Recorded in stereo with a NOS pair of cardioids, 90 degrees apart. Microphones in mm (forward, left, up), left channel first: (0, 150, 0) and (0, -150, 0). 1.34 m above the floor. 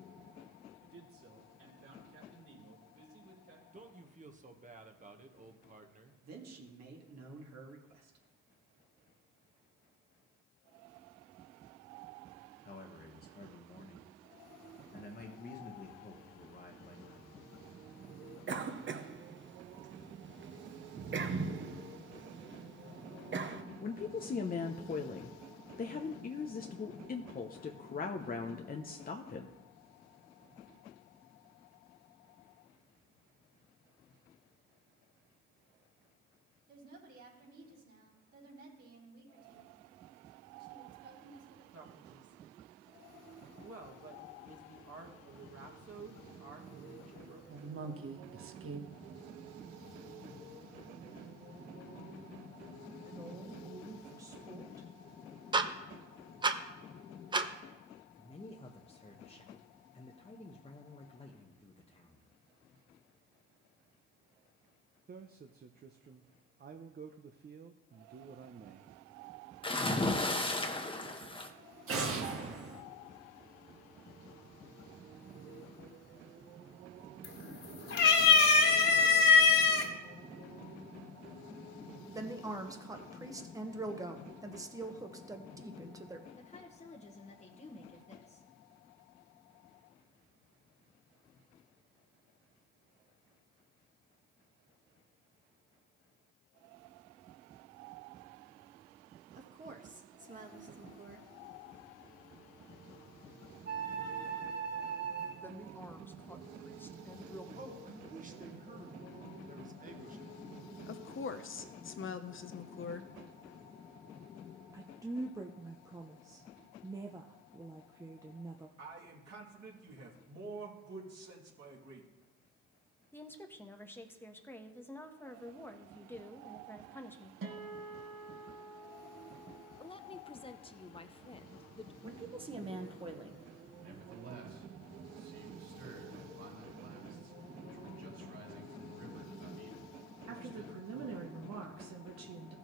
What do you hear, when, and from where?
0.8 s a man speaking: 45° right, 2.5 m; by 3.6 s 50° right, 4 m
3.7 s a man speaking: 25° right, 1.3 m
6.2 s a man speaking: 60° right, 2 m
12.7 s a man speaking: 30° left, 1.3 m
18.5 s a cough: 40° right, 1.2 m
23.8 s a woman speaking: 30° left, 0.7 m
36.7 s a woman speaking: 55° right, 4.5 m
41.7 s a man speaking: 55° right, 2 m
47.5 s a woman speaking: 45° right, 1.3 m
53.0 s a woman speaking: 10° right, 2 m
55.5 s ticking: 15° right, 0.7 m
58.2 s a man speaking: 20° left, 1.0 m
65.1 s a man speaking: 30° right, 0.7 m
69.6 s a splash: 15° left, 1.1 m
71.9 s an explosion: 45° right, 1.6 m
77.2 s a cat meowing: 50° left, 2 m
82.2 s a woman speaking: 10° right, 1.3 m
86.3 s a woman speaking: 25° left, 1.2 m
99.3 s a woman speaking: 25° right, 1.3 m
103.7 s a flute: 50° right, 4.5 m
105.4 s a woman speaking: 5° left, 1.0 m
107.5 s a man speaking: 25° right, 1.6 m
110.9 s a woman speaking: 40° left, 0.9 m
114.7 s a woman speaking: 10° right, 0.6 m
118.8 s a man speaking: 60° right, 2.5 m
123.1 s a woman speaking: 5° left, 1.2 m
127.4 s a guitar: 45° right, 4 m
129.8 s a woman speaking: 20° left, 0.6 m
132.0 s a woman speaking: 20° right, 1.4 m
133.7 s a man speaking: 55° right, 4.5 m
140.3 s a woman speaking: 60° right, 1.1 m